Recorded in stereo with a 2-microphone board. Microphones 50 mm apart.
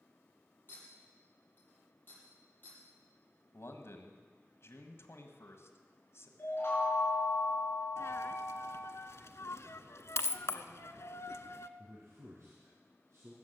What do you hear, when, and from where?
0.7 s a clink: 40° left (ahead or behind), 8 m
3.5 s a man speaking: 60° left (ahead or behind), 1.7 m
6.4 s a chime: 45° left (ahead or behind), 5.5 m
8.0 s a dropped coin: 65° left (ahead or behind), 0.6 m
11.8 s a man speaking: 65° right (ahead or behind), 3.5 m